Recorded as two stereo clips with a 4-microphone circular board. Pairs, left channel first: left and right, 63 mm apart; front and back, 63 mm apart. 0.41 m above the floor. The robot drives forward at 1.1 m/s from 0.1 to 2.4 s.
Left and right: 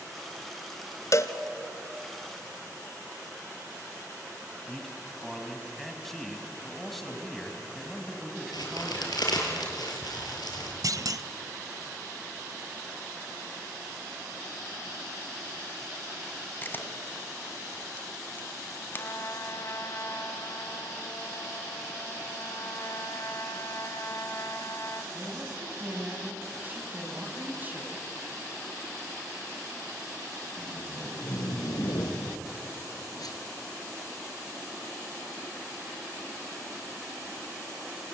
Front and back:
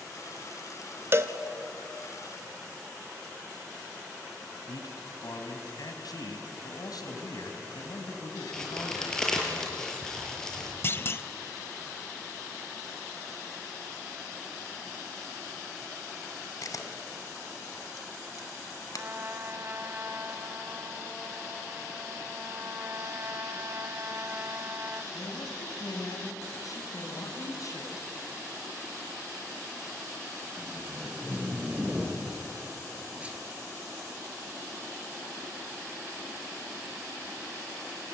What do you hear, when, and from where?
1.1 s a cowbell: 130° left, 0.9 m; by 1.4 s 140° left, 1.1 m
4.7 s a man speaking: 5° left, 3 m
8.5 s a crack: 80° left, 4.5 m
10.8 s a clunk: 55° right, 0.6 m
16.6 s a camera shutter: 30° left, 2 m
18.9 s a trumpet: 130° left, 1.5 m
25.1 s a woman speaking: 25° right, 4 m
30.6 s tape being pulled: 110° left, 3 m